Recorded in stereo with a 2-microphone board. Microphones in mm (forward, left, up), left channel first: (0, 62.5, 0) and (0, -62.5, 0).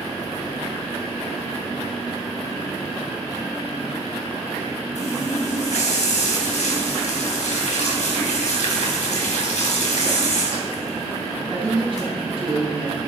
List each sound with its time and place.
5.0 s a running tap: 85° left, 3 m
11.5 s a woman speaking: 55° right (ahead or behind), 6 m